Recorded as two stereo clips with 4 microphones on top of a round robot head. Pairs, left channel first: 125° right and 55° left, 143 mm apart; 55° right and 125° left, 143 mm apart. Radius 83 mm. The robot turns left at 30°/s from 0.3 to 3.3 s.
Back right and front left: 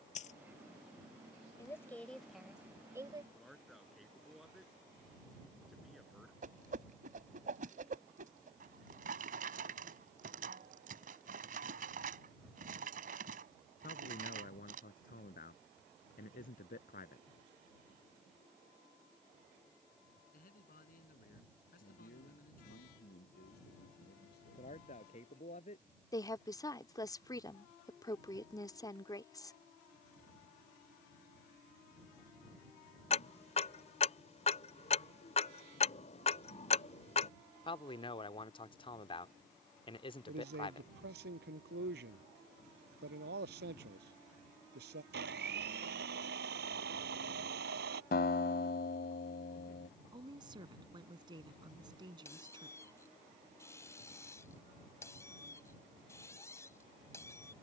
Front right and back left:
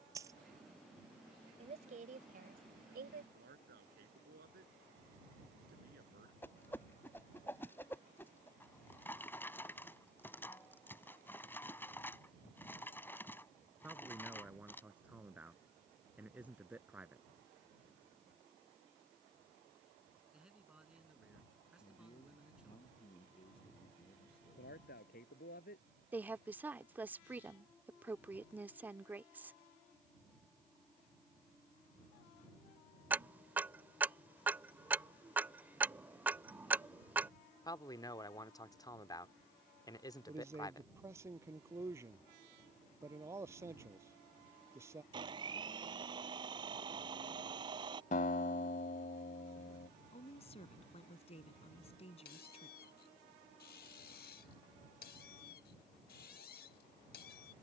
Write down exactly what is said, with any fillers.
Probably know what I want to talk to Tom about, and it isn't a bit private. The heavy body in the rear has the dear But art thou capable of it? They have besides less freedom, appropriateness, and grace. Probably know what I want to talk to Tom about, and it isn't a it bit is private. It is a depressing conclusion, but in all essentials, the Only a servant went with David on this dangerous trip.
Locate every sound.
0.1 s a dropped coin: 165° right; by 0.3 s 170° right
1.6 s a woman speaking: 165° left; by 3.2 s 115° left
3.3 s a man speaking: 145° left
6.4 s a whoosh: 20° left
8.6 s a drawer: 20° left
13.8 s a man speaking: 155° right
20.3 s a man speaking: 150° right
21.8 s a man speaking: 110° right
24.6 s a man speaking: 80° right
26.1 s a woman speaking: 165° right
33.1 s ticking: 160° right
37.6 s a man speaking: 105° right
40.3 s a man speaking: 50° left
45.1 s a blender: 60° left
48.1 s a guitar: 95° right
50.1 s a woman speaking: 5° right
52.2 s a squeak: 55° right